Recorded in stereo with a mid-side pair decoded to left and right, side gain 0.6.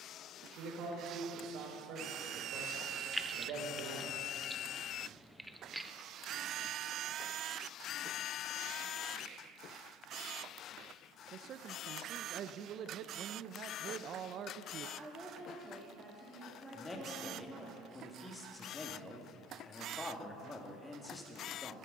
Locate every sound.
0.6 s a man speaking: 65° right, 3.5 m
3.1 s keys jangling: 5° right, 0.5 m
9.2 s a finger snap: 55° left, 2 m
11.3 s a man speaking: 50° right, 0.6 m
15.0 s a woman speaking: 5° left, 2.5 m
16.7 s a man speaking: 20° left, 2.0 m